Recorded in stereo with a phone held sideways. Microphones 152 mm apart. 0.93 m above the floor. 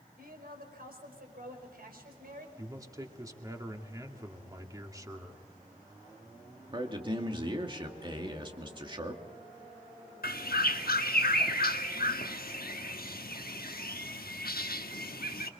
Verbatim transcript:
Do you know the cowslips that grow in the pastures, Mary? You must take this matter in hand for them, my dear sir. Tried to damage the airship, eh? Asked Mister Sharp.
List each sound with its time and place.
0.2 s a woman speaking: 80° right, 5 m
2.6 s a man speaking: 20° right (ahead or behind), 2 m
6.7 s a man speaking: 30° right (ahead or behind), 2.5 m
10.2 s a bird: 80° left, 1.0 m